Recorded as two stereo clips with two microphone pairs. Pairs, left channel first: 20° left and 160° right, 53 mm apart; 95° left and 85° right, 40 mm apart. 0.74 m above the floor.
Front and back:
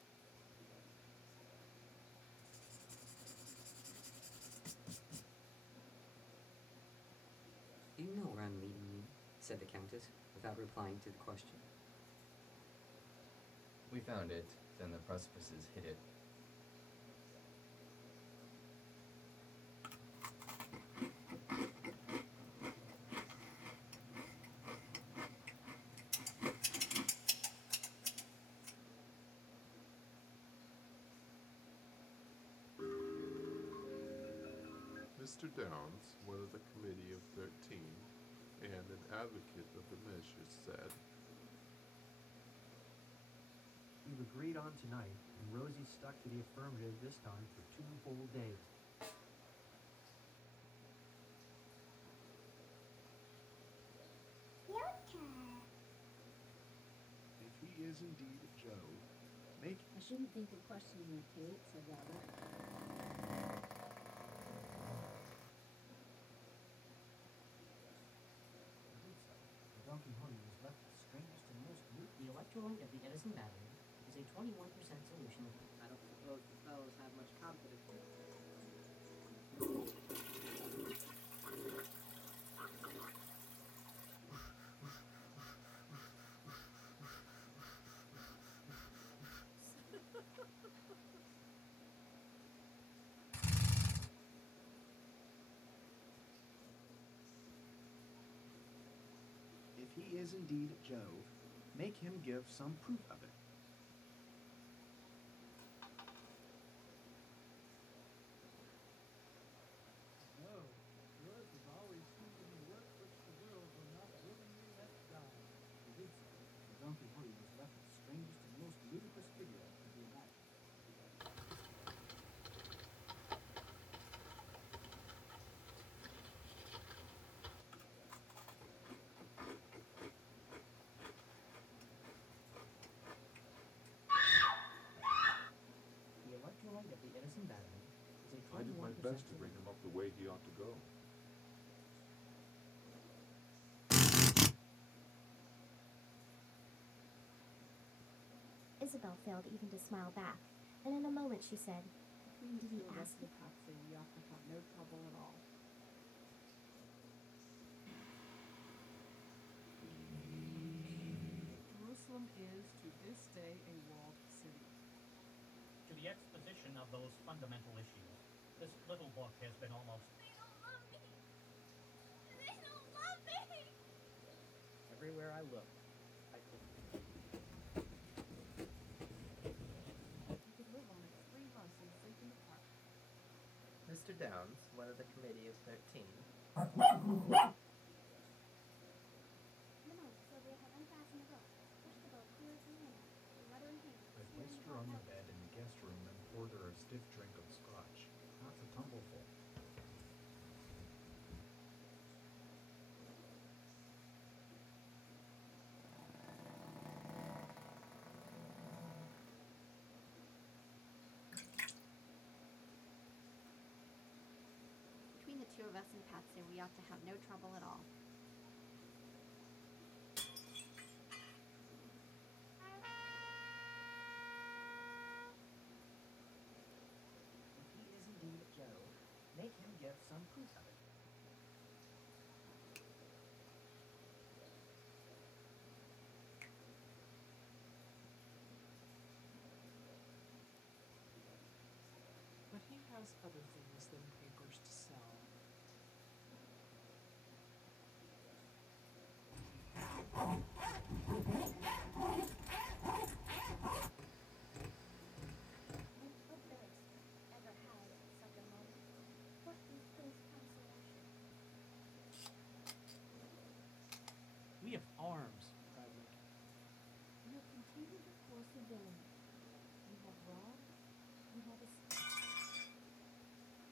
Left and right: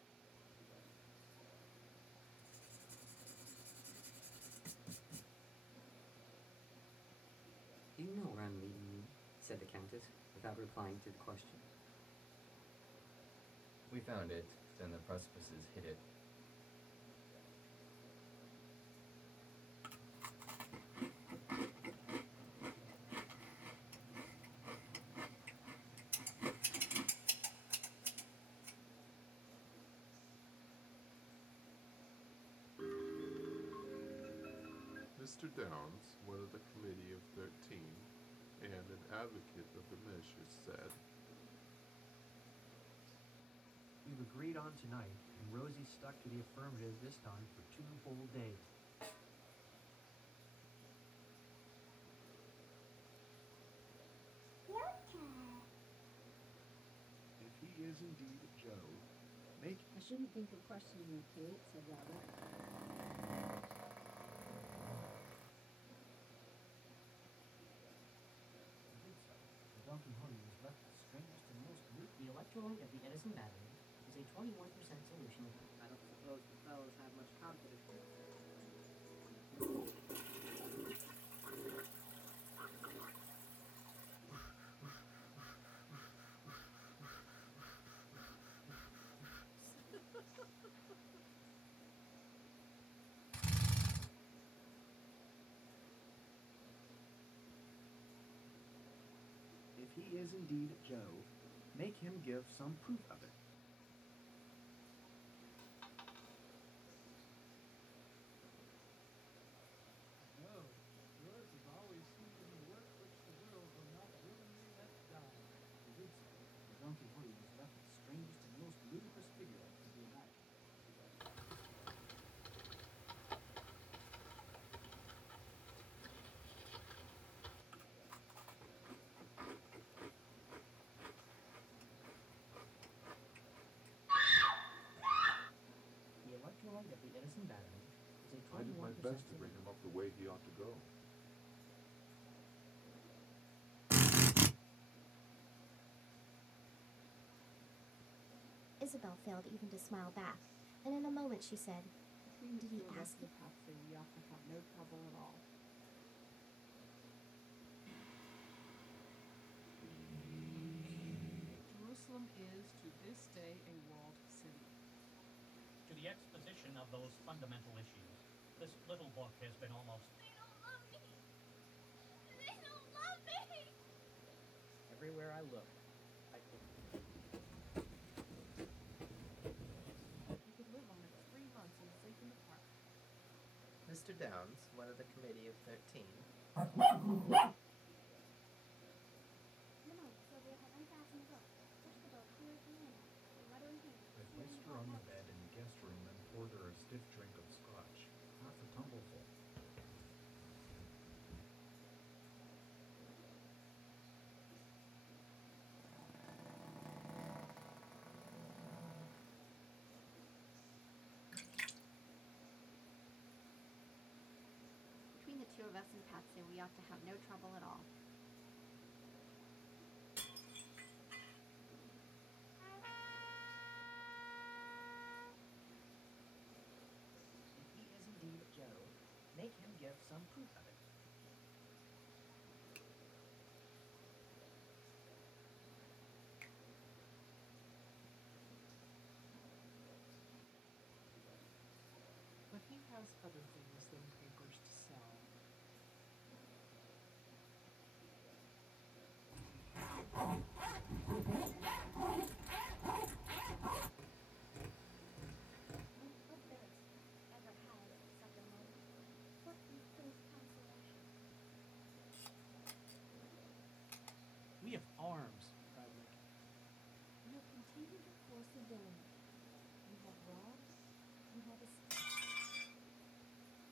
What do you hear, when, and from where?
2.4 s writing: 55° right, 1.9 m
8.0 s a man speaking: 105° left, 0.8 m
13.9 s a man speaking: 100° right, 0.9 m
19.8 s chewing: 105° right, 1.1 m
26.1 s scissors: 70° right, 1.6 m
32.8 s a piano: 15° left, 0.8 m
35.2 s a man speaking: 105° right, 0.6 m
40.9 s a pop: 75° right, 0.6 m
44.0 s a man speaking: 65° left, 1.5 m
49.0 s a snare drum: 140° left, 1.0 m
54.7 s a child speaking: 70° right, 0.5 m
57.4 s a man speaking: 55° right, 0.7 m
59.9 s a woman speaking: 45° right, 1.2 m
61.9 s a zipper: 60° right, 0.8 m
68.9 s a man speaking: 40° right, 2.5 m
72.2 s a man speaking: 140° left, 1.1 m
75.8 s a man speaking: 90° right, 1.8 m
77.9 s a guitar: 135° left, 0.7 m
79.5 s a toilet flushing: 75° right, 1.3 m
84.3 s breathing: 70° right, 1.7 m
89.6 s a giggle: 150° left, 0.5 m
93.3 s a drill: 60° left, 1.7 m
99.8 s a man speaking: 105° left, 0.6 m
105.6 s a dropped coin: 60° left, 1.2 m
110.2 s a man speaking: 30° left, 1.3 m
115.9 s a man speaking: 35° left, 1.3 m
121.2 s a bird: 145° left, 0.5 m
127.7 s chewing: 40° right, 2 m
134.1 s a scream: 35° right, 2 m
136.2 s a man speaking: 25° right, 0.8 m
138.5 s a man speaking: 95° right, 1.4 m
143.9 s a drill: 80° right, 0.6 m
148.8 s a woman speaking: 165° right, 0.8 m
152.3 s a woman speaking: 50° left, 1.0 m
157.9 s singing: 125° right, 0.8 m
161.7 s a woman speaking: 165° left, 0.8 m
165.9 s a man speaking: 10° right, 1.5 m
170.2 s crying: 55° left, 0.7 m
174.9 s a man speaking: 60° left, 0.6 m
176.5 s running footsteps: 70° left, 1.0 m; by 180.4 s 95° right, 1.3 m
180.5 s a woman speaking: 5° right, 0.7 m
183.9 s a man speaking: straight behind, 0.7 m
186.6 s a dog barking: 30° right, 1.7 m
189.8 s a woman speaking: 95° right, 0.6 m
194.2 s a man speaking: 45° right, 2 m
199.6 s footsteps: 90° right, 0.9 m; by 201.4 s 90° left, 0.7 m
205.8 s a zipper: 70° left, 0.6 m
211.3 s a splash: 25° left, 0.7 m
215.1 s a woman speaking: 105° right, 0.6 m
220.2 s dishes clattering: 65° right, 1.7 m
222.6 s a trumpet: 135° left, 0.6 m
227.6 s a man speaking: 30° left, 1.4 m
232.8 s a finger snap: 80° right, 0.6 m
236.4 s a finger snap: 125° right, 0.9 m
242.5 s a woman speaking: 70° right, 0.9 m
249.3 s a zipper: 40° right, 2.5 m
254.0 s tapping: 60° right, 1.2 m
256.0 s a woman speaking: 35° right, 1.4 m
262.1 s a camera shutter: 130° left, 0.6 m
264.6 s a man speaking: 125° right, 0.5 m
267.2 s a woman speaking: 165° right, 0.9 m
271.9 s dishes clattering: 50° left, 1.0 m